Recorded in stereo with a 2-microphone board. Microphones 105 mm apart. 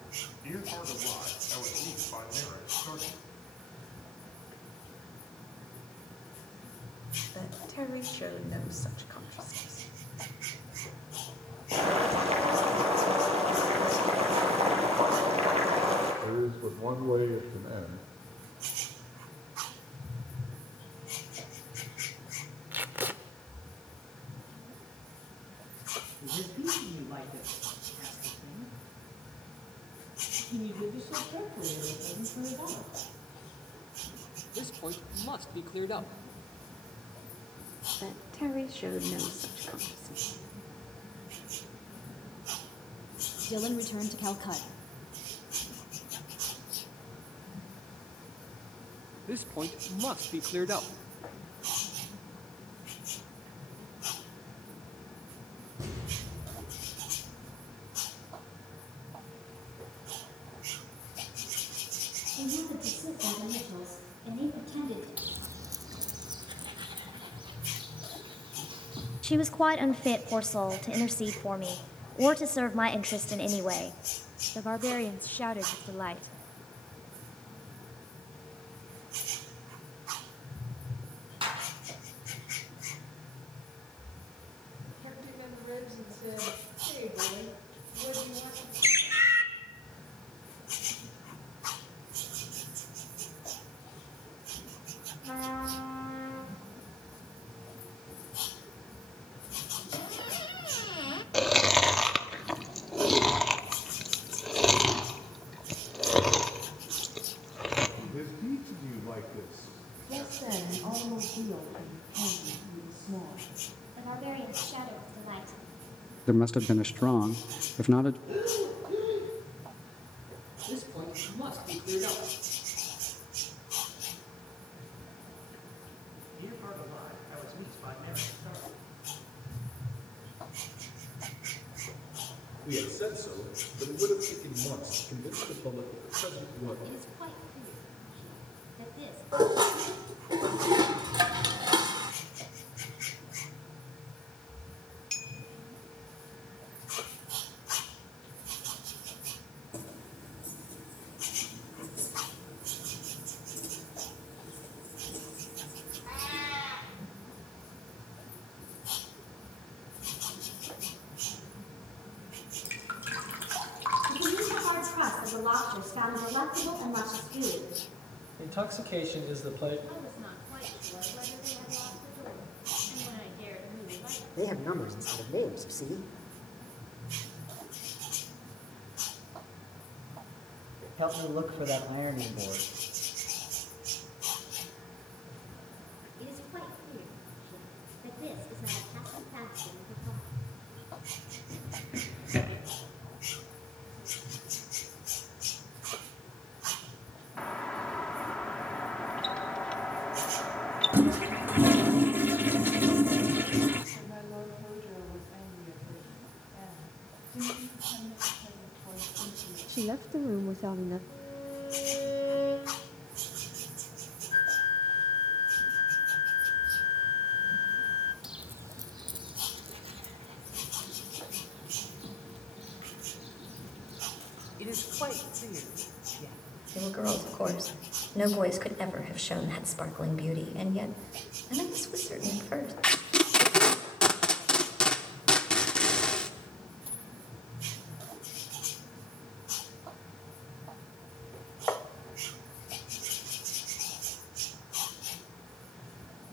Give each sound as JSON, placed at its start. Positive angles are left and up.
{"t": 0.4, "sound": "a man speaking", "side_deg": 10, "distance_m": 5.0}
{"t": 7.3, "sound": "a woman speaking", "side_deg": 35, "distance_m": 3.0}
{"t": 11.7, "sound": "boiling", "side_deg": -80, "distance_m": 5.5}
{"t": 16.2, "sound": "a man speaking", "side_deg": -65, "distance_m": 2.0}
{"t": 22.7, "sound": "tape being pulled", "side_deg": -20, "distance_m": 0.8}
{"t": 26.2, "sound": "a man speaking", "side_deg": -30, "distance_m": 5.5}
{"t": 30.5, "sound": "a woman speaking", "side_deg": -65, "distance_m": 4.5}
{"t": 34.5, "sound": "a man speaking", "side_deg": 50, "distance_m": 1.4}
{"t": 38.0, "sound": "a woman speaking", "side_deg": 5, "distance_m": 1.2}
{"t": 43.4, "sound": "a woman speaking", "side_deg": 45, "distance_m": 1.4}
{"t": 49.3, "sound": "a man speaking", "side_deg": -20, "distance_m": 0.7}
{"t": 55.8, "sound": "an explosion", "side_deg": -35, "distance_m": 7.5}
{"t": 62.4, "sound": "a woman speaking", "side_deg": -75, "distance_m": 7.0}
{"t": 65.2, "sound": "footsteps", "side_deg": -15, "distance_m": 0.7}
{"t": 69.2, "sound": "a woman speaking", "side_deg": 5, "distance_m": 0.9}
{"t": 74.5, "sound": "a woman speaking", "side_deg": 15, "distance_m": 0.7}
{"t": 81.4, "sound": "a clap", "side_deg": -55, "distance_m": 4.0}
{"t": 85.0, "sound": "a woman speaking", "side_deg": -80, "distance_m": 7.0}
{"t": 88.8, "sound": "a bird", "side_deg": -25, "distance_m": 1.8}
{"t": 95.2, "sound": "a trumpet", "side_deg": 5, "distance_m": 7.5}
{"t": 99.9, "sound": "a squeak", "side_deg": 50, "distance_m": 0.8}
{"t": 101.3, "sound": "chewing", "side_deg": 0, "distance_m": 1.2}
{"t": 108.0, "sound": "a man speaking", "side_deg": 15, "distance_m": 5.5}
{"t": 110.1, "sound": "a woman speaking", "side_deg": -40, "distance_m": 3.5}
{"t": 114.0, "sound": "a woman speaking", "side_deg": -80, "distance_m": 5.0}
{"t": 116.3, "sound": "a man speaking", "side_deg": 10, "distance_m": 0.6}
{"t": 118.3, "sound": "breathing", "side_deg": -85, "distance_m": 5.5}
{"t": 120.7, "sound": "a man speaking", "side_deg": -60, "distance_m": 9.5}
{"t": 126.4, "sound": "a man speaking", "side_deg": -40, "distance_m": 7.0}
{"t": 132.7, "sound": "a man speaking", "side_deg": 25, "distance_m": 8.0}
{"t": 136.8, "sound": "a woman speaking", "side_deg": -60, "distance_m": 4.5}
{"t": 139.3, "sound": "dishes clattering", "side_deg": -40, "distance_m": 1.2}
{"t": 145.1, "sound": "a clink", "side_deg": 5, "distance_m": 2.5}
{"t": 149.7, "sound": "keys jangling", "side_deg": 20, "distance_m": 7.5}
{"t": 156.1, "sound": "a cat meowing", "side_deg": -15, "distance_m": 5.5}
{"t": 162.7, "sound": "dripping", "side_deg": -20, "distance_m": 4.0}
{"t": 164.1, "sound": "a woman speaking", "side_deg": -80, "distance_m": 8.5}
{"t": 168.4, "sound": "a man speaking", "side_deg": -25, "distance_m": 4.0}
{"t": 169.9, "sound": "a woman speaking", "side_deg": -20, "distance_m": 6.5}
{"t": 174.4, "sound": "a man speaking", "side_deg": 35, "distance_m": 1.7}
{"t": 181.0, "sound": "a man speaking", "side_deg": -70, "distance_m": 3.0}
{"t": 186.2, "sound": "a woman speaking", "side_deg": -25, "distance_m": 9.5}
{"t": 191.5, "sound": "a drawer", "side_deg": -10, "distance_m": 4.5}
{"t": 197.4, "sound": "a doorbell", "side_deg": 10, "distance_m": 1.6}
{"t": 200.9, "sound": "a toilet flushing", "side_deg": -20, "distance_m": 0.5}
{"t": 203.9, "sound": "a woman speaking", "side_deg": -5, "distance_m": 4.5}
{"t": 209.7, "sound": "a woman speaking", "side_deg": -30, "distance_m": 0.8}
{"t": 211.1, "sound": "a violin", "side_deg": 15, "distance_m": 8.5}
{"t": 214.3, "sound": "a flute", "side_deg": 60, "distance_m": 0.5}
{"t": 218.2, "sound": "footsteps", "side_deg": -5, "distance_m": 1.0}
{"t": 224.6, "sound": "a woman speaking", "side_deg": 20, "distance_m": 2.5}
{"t": 226.8, "sound": "a woman speaking", "side_deg": 5, "distance_m": 3.0}
{"t": 232.8, "sound": "tape being pulled", "side_deg": 10, "distance_m": 1.1}
{"t": 236.9, "sound": "a dropped coin", "side_deg": -60, "distance_m": 3.5}
{"t": 241.7, "sound": "tapping", "side_deg": 25, "distance_m": 0.9}